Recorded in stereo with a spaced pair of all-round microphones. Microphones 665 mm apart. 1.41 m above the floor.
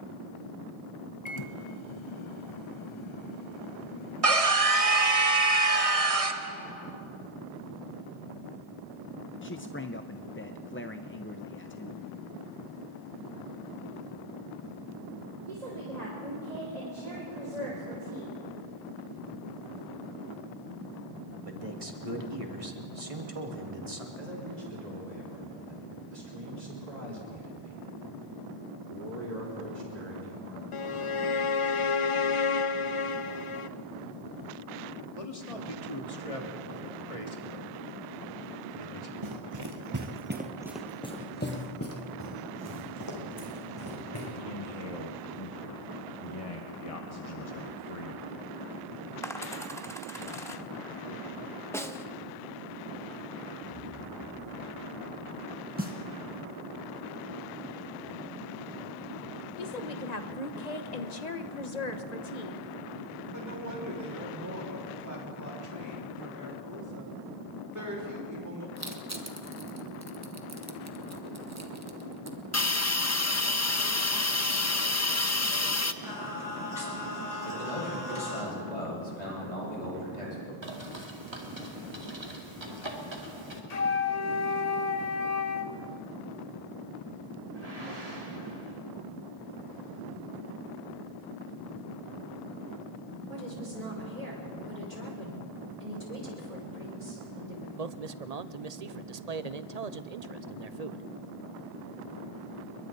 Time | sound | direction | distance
1.2 | a microwave | 45° left (ahead or behind) | 1.0 m
4.2 | a scream | 55° right (ahead or behind) | 1.5 m
9.4 | a man speaking | 20° left (ahead or behind) | 0.6 m
15.5 | a woman speaking | 75° right (ahead or behind) | 5 m
21.4 | a man speaking | 55° right (ahead or behind) | 2.5 m
24.1 | a man speaking | 85° right | 7 m
30.7 | a violin | 50° left (ahead or behind) | 0.6 m
35.1 | a man speaking | 55° left (ahead or behind) | 2.5 m
39.2 | running footsteps | 45° right (ahead or behind) | 2.0 m
44.4 | a man speaking | 55° left (ahead or behind) | 1.4 m
49.2 | a dropped coin | 5° left (ahead or behind) | 0.9 m
51.7 | a snare drum | 5° left (ahead or behind) | 0.9 m
53.6 | an explosion | 85° left | 6.5 m
55.8 | a snare drum | 15° right (ahead or behind) | 2.5 m
59.6 | a woman speaking | 80° left | 1.5 m
63.3 | a woman speaking | 25° right (ahead or behind) | 6 m
68.8 | crushing | 25° right (ahead or behind) | 1.4 m
72.5 | a hiss | 25° left (ahead or behind) | 0.7 m
76.0 | singing | 70° left (ahead or behind) | 4.5 m
77.4 | a man speaking | 85° left | 8 m
80.6 | a bird | 40° right (ahead or behind) | 2.5 m
83.7 | a flute | 70° left (ahead or behind) | 1.1 m
87.5 | a whoosh | 65° right (ahead or behind) | 3.5 m
93.3 | a woman speaking | 65° right (ahead or behind) | 5.5 m
97.8 | a man speaking | 70° right (ahead or behind) | 0.9 m